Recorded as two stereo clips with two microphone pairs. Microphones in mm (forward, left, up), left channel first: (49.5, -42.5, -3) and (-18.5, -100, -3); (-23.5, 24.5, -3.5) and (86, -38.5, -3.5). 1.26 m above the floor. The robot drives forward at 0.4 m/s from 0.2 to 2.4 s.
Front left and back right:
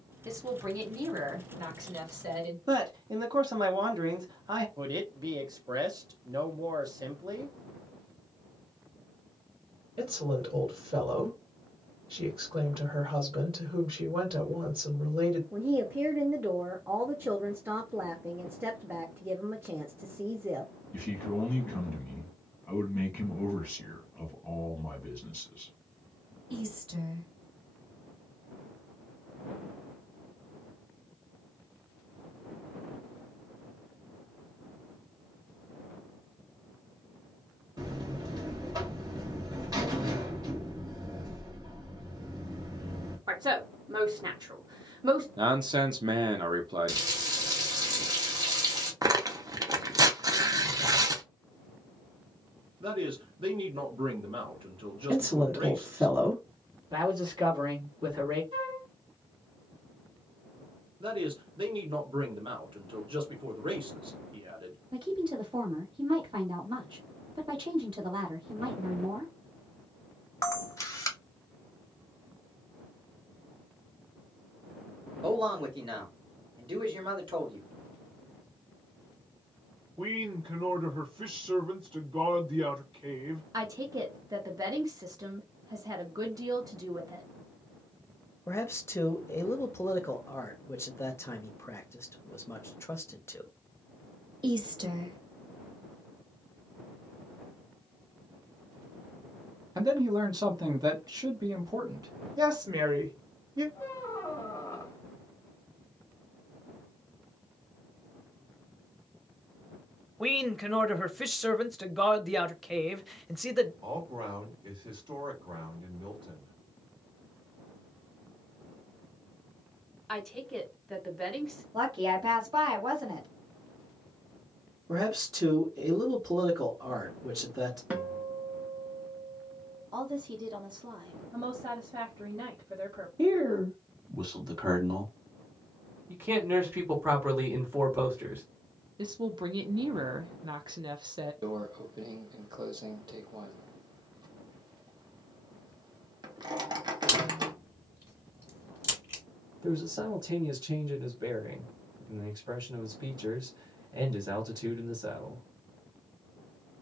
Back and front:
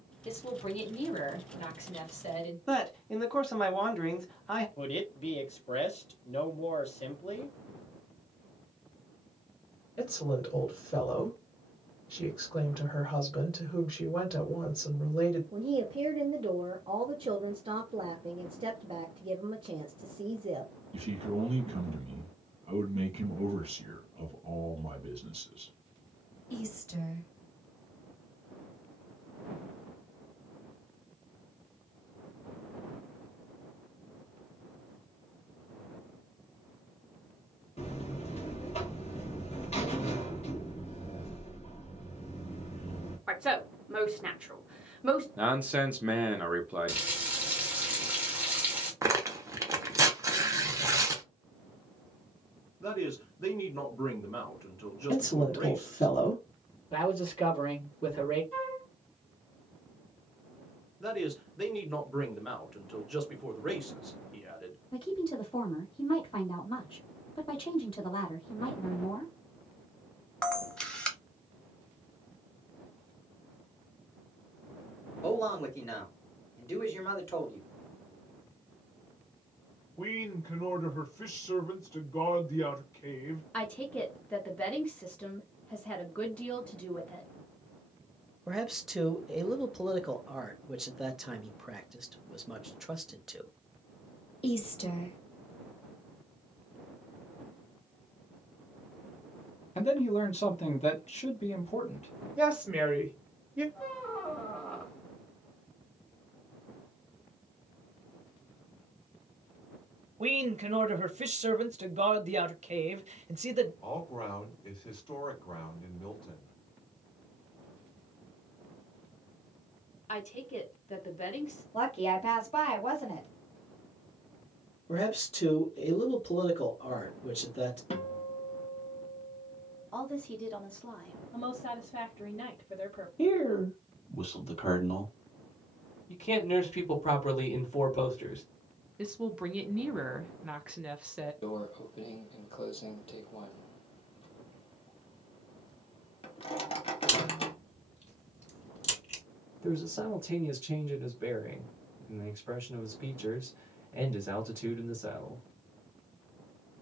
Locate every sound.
0.2 s a woman speaking: straight behind, 0.9 m
2.7 s a man speaking: 125° right, 0.8 m
4.8 s a man speaking: straight behind, 0.7 m
10.0 s a woman speaking: 145° right, 1.5 m
15.5 s a woman speaking: 75° right, 0.5 m
20.9 s a man speaking: 35° right, 0.7 m
26.5 s a woman speaking: 140° right, 1.8 m
37.8 s a buzzer: straight behind, 1.0 m
43.3 s a woman speaking: 110° right, 1.0 m
45.4 s a man speaking: 105° right, 0.7 m
46.9 s a running tap: 105° right, 0.9 m
49.0 s tearing paper: 95° right, 0.5 m
52.8 s a man speaking: 145° right, 1.1 m
55.1 s a woman speaking: 160° left, 1.4 m
56.9 s a man speaking: 165° right, 1.4 m
58.5 s a flute: 140° right, 1.7 m
61.0 s a man speaking: 120° right, 1.0 m
64.9 s a woman speaking: 160° right, 1.6 m
70.4 s a camera shutter: 65° left, 0.7 m
75.2 s a man speaking: 140° right, 1.5 m
80.0 s a man speaking: 145° right, 1.8 m
83.5 s a woman speaking: 130° right, 0.7 m
88.5 s a man speaking: 45° left, 0.5 m
94.4 s a woman speaking: 165° right, 0.8 m
99.8 s a man speaking: straight behind, 0.9 m
102.4 s a woman speaking: 105° right, 1.0 m
103.8 s a squeak: 70° left, 0.7 m
110.2 s a man speaking: 55° right, 0.6 m
113.8 s a man speaking: 160° right, 1.7 m
120.1 s a woman speaking: 130° left, 0.9 m
121.7 s a woman speaking: 175° right, 1.2 m
124.9 s a man speaking: 175° right, 1.3 m
127.9 s a guitar: 155° left, 0.6 m
129.9 s a woman speaking: 130° right, 0.9 m
131.3 s a woman speaking: 175° left, 1.2 m
133.2 s a man speaking: 175° right, 1.3 m
136.1 s a man speaking: 160° left, 1.0 m
139.0 s a woman speaking: 105° right, 0.5 m
141.4 s a microwave: 170° right, 0.6 m
147.1 s a crack: 170° left, 1.8 m
149.6 s a man speaking: 105° right, 1.0 m